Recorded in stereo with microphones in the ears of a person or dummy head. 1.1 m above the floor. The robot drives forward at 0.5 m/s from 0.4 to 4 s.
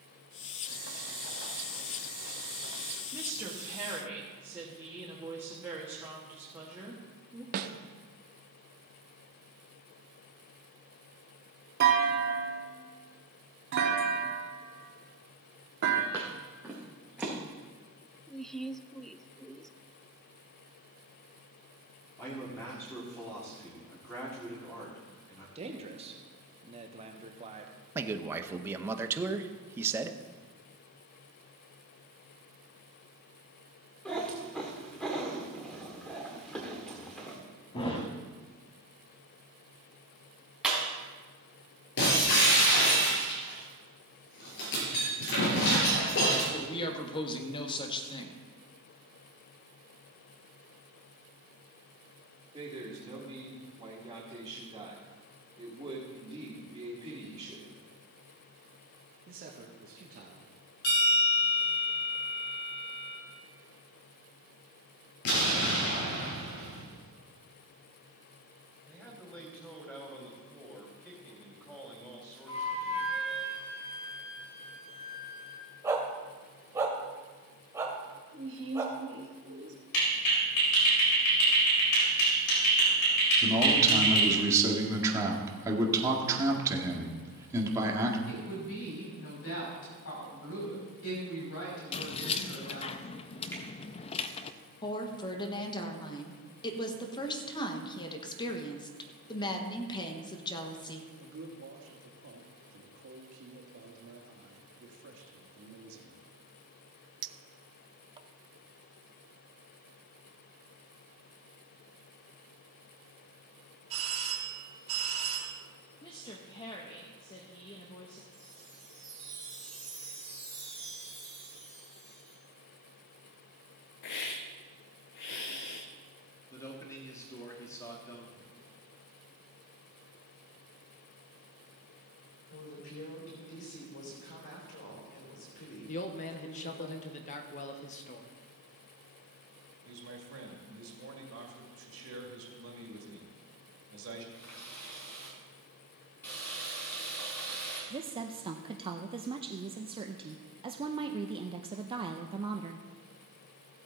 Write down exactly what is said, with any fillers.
Mister Perry, said he, in a voice of very strong displeasure. Please, please, please. I am a master of philosophy, a graduate of art, and I'm dangerous, Ned Land replied. My good wife will be a mother to her, he said. We are proposing no such thing. There is no need why Ignate should die. It would, indeed, be a pity he should. This effort was futile. They had to lay Toad out on the floor, kicking and calling all sorts of things. And all the time I was resetting the trap, I would talk trap to him, and by acting... It would be, no doubt, our good if we write to Ferdinand Armine. Poor Ferdinand Armine. It was the first time he had experienced the maddening pangs of jealousy. The good wash of the pump and cold key applied to my eye refreshed him amazingly. Mister Perry, said he in a voice of... But opening his door, he saw Duncan. Oh, the Piero de Medici was come after all, and was pity. The old man had shuffled into the dark well of his store. He is my friend, and this morning offered to share his money with me, as I... This said Stump could tell with as much ease and certainty as one might read the index of a dial or thermometer.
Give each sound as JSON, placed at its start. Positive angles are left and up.
{"t": 0.7, "sound": "boiling", "side_deg": 65, "distance_m": 2.5}
{"t": 3.1, "sound": "a woman speaking", "side_deg": -10, "distance_m": 1.1}
{"t": 7.5, "sound": "a snare drum", "side_deg": -50, "distance_m": 0.8}
{"t": 11.8, "sound": "a clunk", "side_deg": -60, "distance_m": 1.3}
{"t": 16.1, "sound": "footsteps", "side_deg": -10, "distance_m": 3.0}
{"t": 18.3, "sound": "a woman speaking", "side_deg": 0, "distance_m": 0.5}
{"t": 22.2, "sound": "a man speaking", "side_deg": 10, "distance_m": 2.0}
{"t": 25.6, "sound": "a man speaking", "side_deg": -30, "distance_m": 1.0}
{"t": 27.9, "sound": "a man speaking", "side_deg": -10, "distance_m": 0.7}
{"t": 34.0, "sound": "a cat meowing", "side_deg": 5, "distance_m": 1.8}
{"t": 37.7, "sound": "a thud", "side_deg": 30, "distance_m": 1.8}
{"t": 40.6, "sound": "breaking glass", "side_deg": 0, "distance_m": 3.0}
{"t": 42.0, "sound": "breaking glass", "side_deg": 65, "distance_m": 5.5}
{"t": 46.5, "sound": "a man speaking", "side_deg": 30, "distance_m": 1.4}
{"t": 52.5, "sound": "a man speaking", "side_deg": -20, "distance_m": 2.0}
{"t": 59.3, "sound": "a man speaking", "side_deg": -40, "distance_m": 1.1}
{"t": 60.8, "sound": "a bell", "side_deg": 60, "distance_m": 6.5}
{"t": 65.2, "sound": "an explosion", "side_deg": 80, "distance_m": 3.0}
{"t": 68.9, "sound": "a man speaking", "side_deg": 10, "distance_m": 4.0}
{"t": 72.5, "sound": "a flute", "side_deg": 30, "distance_m": 4.5}
{"t": 75.8, "sound": "a dog barking", "side_deg": -10, "distance_m": 1.7}
{"t": 78.3, "sound": "a woman speaking", "side_deg": -70, "distance_m": 2.0}
{"t": 79.9, "sound": "a clap", "side_deg": 80, "distance_m": 4.0}
{"t": 83.4, "sound": "a man speaking", "side_deg": -15, "distance_m": 1.9}
{"t": 88.3, "sound": "a woman speaking", "side_deg": 85, "distance_m": 6.0}
{"t": 91.9, "sound": "keys jangling", "side_deg": 35, "distance_m": 0.5}
{"t": 93.5, "sound": "a finger snap", "side_deg": 10, "distance_m": 1.8}
{"t": 94.8, "sound": "a woman speaking", "side_deg": 20, "distance_m": 1.3}
{"t": 101.2, "sound": "a man speaking", "side_deg": -65, "distance_m": 1.7}
{"t": 107.2, "sound": "a clink", "side_deg": -25, "distance_m": 0.6}
{"t": 113.9, "sound": "a doorbell", "side_deg": -30, "distance_m": 3.0}
{"t": 116.0, "sound": "a woman speaking", "side_deg": 25, "distance_m": 1.0}
{"t": 118.3, "sound": "a chime", "side_deg": 15, "distance_m": 5.5}
{"t": 124.0, "sound": "a hiss", "side_deg": 65, "distance_m": 0.8}
{"t": 126.5, "sound": "a man speaking", "side_deg": 15, "distance_m": 2.0}
{"t": 132.5, "sound": "a woman speaking", "side_deg": 65, "distance_m": 4.0}
{"t": 135.9, "sound": "a man speaking", "side_deg": 30, "distance_m": 0.8}
{"t": 139.8, "sound": "a man speaking", "side_deg": -75, "distance_m": 2.0}
{"t": 144.3, "sound": "a running tap", "side_deg": 15, "distance_m": 6.0}
{"t": 147.9, "sound": "a woman speaking", "side_deg": -25, "distance_m": 0.6}